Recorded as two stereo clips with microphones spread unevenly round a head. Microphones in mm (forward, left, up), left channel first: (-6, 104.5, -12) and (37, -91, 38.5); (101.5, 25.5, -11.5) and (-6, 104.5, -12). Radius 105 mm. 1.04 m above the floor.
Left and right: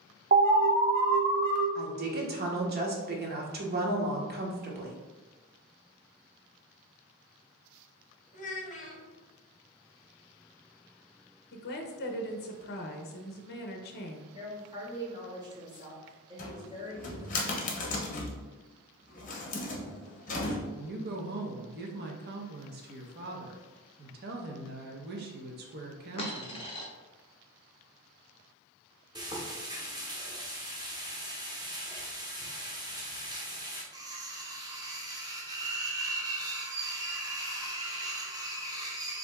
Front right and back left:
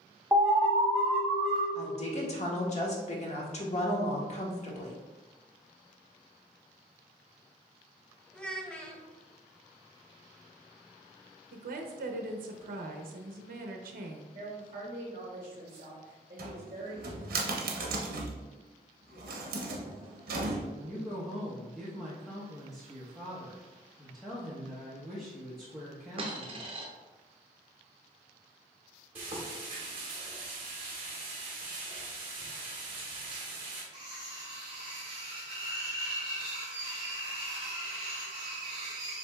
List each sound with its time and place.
0.3 s an alarm: 135° right, 0.6 m
1.8 s a woman speaking: 35° right, 1.0 m
8.3 s a child speaking: 45° left, 1.0 m
11.5 s a woman speaking: 145° left, 0.6 m
14.3 s a woman speaking: 155° right, 1.7 m
16.4 s a cupboard door: 160° left, 0.8 m
20.7 s a woman speaking: 125° right, 0.8 m
26.2 s a dropped coin: 175° left, 0.8 m
29.1 s frying: 155° right, 1.2 m
33.9 s cutlery clinking: 145° right, 0.6 m